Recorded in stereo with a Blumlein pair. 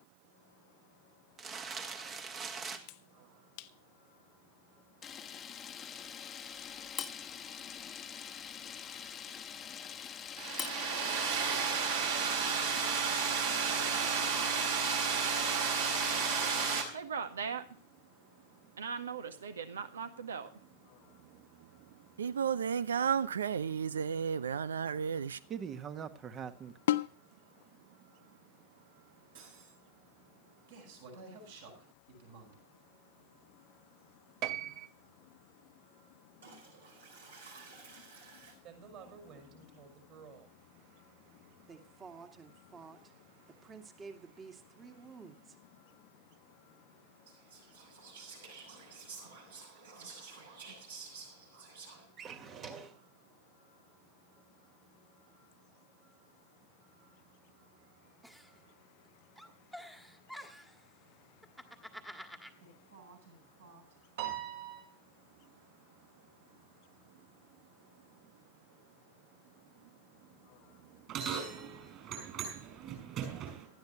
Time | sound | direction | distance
1.4 | crumpling | 25° right | 1.8 m
2.9 | a finger snap | 45° left | 1.0 m
5.0 | a camera shutter | 20° left | 1.2 m
10.4 | a hair dryer | 55° right | 4 m
16.9 | a woman speaking | 65° right | 1.7 m
22.2 | singing | 65° right | 0.5 m
25.5 | a man speaking | 30° right | 1.6 m
26.9 | a snare drum | 60° left | 0.7 m
29.4 | cutlery clinking | 60° right | 7 m
30.7 | a man speaking | 60° right | 8 m
34.4 | a piano | 40° right | 0.9 m
36.4 | a toilet flushing | 65° right | 5 m
38.6 | a woman speaking | 40° right | 6 m
41.7 | a woman speaking | 20° right | 2.5 m
47.3 | whispering | 65° right | 8.5 m
52.2 | a drawer | 30° right | 2.5 m
58.2 | a giggle | 10° right | 1.8 m
62.6 | a woman speaking | 65° right | 9.5 m
64.2 | a piano | 60° right | 6 m
71.1 | a bell | 35° right | 5.5 m